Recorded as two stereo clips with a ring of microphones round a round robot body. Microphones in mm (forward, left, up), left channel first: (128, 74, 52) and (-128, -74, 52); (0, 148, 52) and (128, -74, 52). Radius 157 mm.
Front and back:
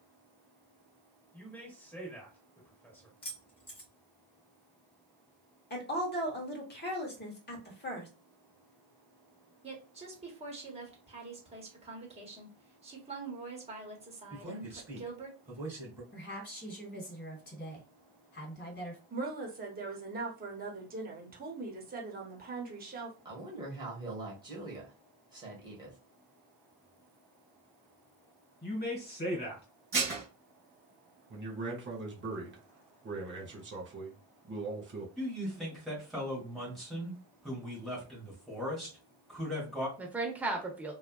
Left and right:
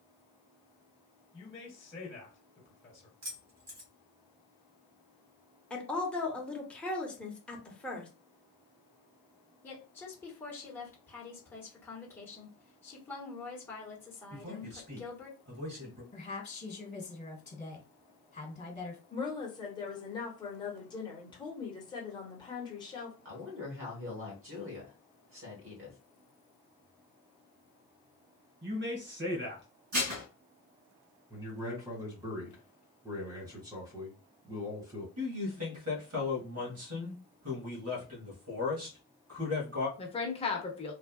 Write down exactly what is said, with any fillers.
You may say that, the professor. And although a little carelessness at the first, yet just before she left Patty's place for convocation, she flung Roy's violets aside before and put speak, Gilbert... A voice had... Perhaps she's your visitor of today. Hadn't I better... Marilla said there was enough for another dinner and told me to set it on the pantry shelf. I wonder how he'll like Julia, said Edith. You may say that. When your grandfather's buried, Rayo answered softly, we'll all feel... Do you think that fellow Munson, whom we left in the forest, could have got... My friend Copperfield.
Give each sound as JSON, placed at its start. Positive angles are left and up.
{"t": 1.3, "sound": "a man speaking", "azimuth_deg": 100, "distance_m": 1.5}
{"t": 3.2, "sound": "keys jangling", "azimuth_deg": -40, "distance_m": 1.6}
{"t": 5.7, "sound": "a woman speaking", "azimuth_deg": 35, "distance_m": 1.2}
{"t": 9.6, "sound": "a woman speaking", "azimuth_deg": -175, "distance_m": 1.3}
{"t": 14.3, "sound": "a man speaking", "azimuth_deg": -65, "distance_m": 2.0}
{"t": 16.1, "sound": "a woman speaking", "azimuth_deg": 70, "distance_m": 1.7}
{"t": 19.1, "sound": "a woman speaking", "azimuth_deg": 180, "distance_m": 1.2}
{"t": 23.2, "sound": "a woman speaking", "azimuth_deg": -75, "distance_m": 1.8}
{"t": 28.6, "sound": "a man speaking", "azimuth_deg": -20, "distance_m": 1.7}
{"t": 29.9, "sound": "dishes clattering", "azimuth_deg": -85, "distance_m": 2.5}
{"t": 31.3, "sound": "a man speaking", "azimuth_deg": -130, "distance_m": 1.4}
{"t": 35.2, "sound": "a man speaking", "azimuth_deg": -60, "distance_m": 1.6}
{"t": 40.0, "sound": "a woman speaking", "azimuth_deg": 135, "distance_m": 0.8}